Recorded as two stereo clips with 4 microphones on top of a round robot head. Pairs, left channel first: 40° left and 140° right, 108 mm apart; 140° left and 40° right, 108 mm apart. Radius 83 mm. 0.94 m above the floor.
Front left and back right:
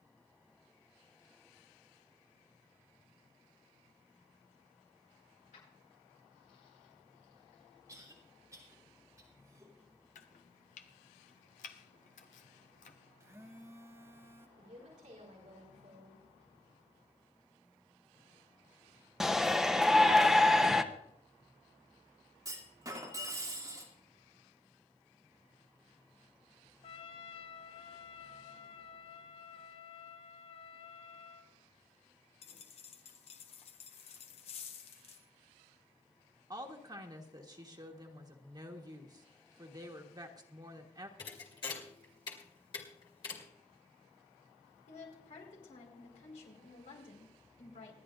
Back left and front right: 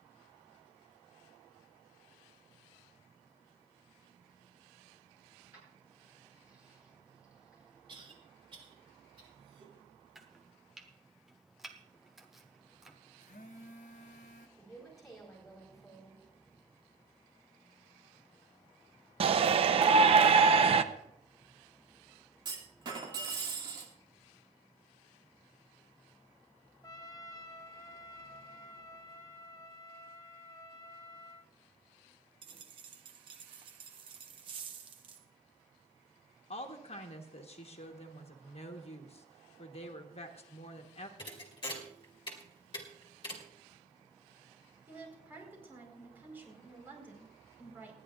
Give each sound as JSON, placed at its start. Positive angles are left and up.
{"t": 5.5, "sound": "keys jangling", "azimuth_deg": 35, "distance_m": 10.0}
{"t": 7.9, "sound": "a cough", "azimuth_deg": -80, "distance_m": 5.0}
{"t": 10.2, "sound": "chopping", "azimuth_deg": 50, "distance_m": 0.9}
{"t": 13.2, "sound": "a phone buzzing", "azimuth_deg": 150, "distance_m": 0.6}
{"t": 14.6, "sound": "a woman speaking", "azimuth_deg": -130, "distance_m": 4.5}
{"t": 19.2, "sound": "a shout", "azimuth_deg": -55, "distance_m": 0.8}
{"t": 22.4, "sound": "a clunk", "azimuth_deg": -85, "distance_m": 2.5}
{"t": 26.8, "sound": "a trumpet", "azimuth_deg": 80, "distance_m": 0.7}
{"t": 32.4, "sound": "a dropped coin", "azimuth_deg": 5, "distance_m": 1.3}
{"t": 36.5, "sound": "a woman speaking", "azimuth_deg": 165, "distance_m": 1.4}
{"t": 41.2, "sound": "a thud", "azimuth_deg": 90, "distance_m": 2.0}
{"t": 44.9, "sound": "a woman speaking", "azimuth_deg": 35, "distance_m": 4.5}